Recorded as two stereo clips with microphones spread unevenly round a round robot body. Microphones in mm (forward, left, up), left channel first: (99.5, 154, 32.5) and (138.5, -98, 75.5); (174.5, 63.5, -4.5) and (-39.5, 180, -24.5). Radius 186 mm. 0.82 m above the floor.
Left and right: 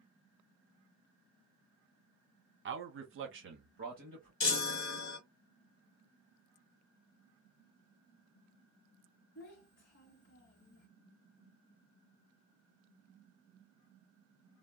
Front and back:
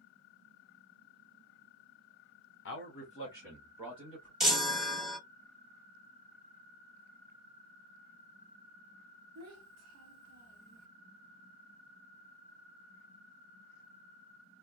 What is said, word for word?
Our reflection brought into...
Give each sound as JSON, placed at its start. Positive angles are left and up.
{"t": 2.6, "sound": "a man speaking", "azimuth_deg": -45, "distance_m": 1.0}
{"t": 4.4, "sound": "a chime", "azimuth_deg": 60, "distance_m": 1.0}
{"t": 9.3, "sound": "a child speaking", "azimuth_deg": 135, "distance_m": 1.2}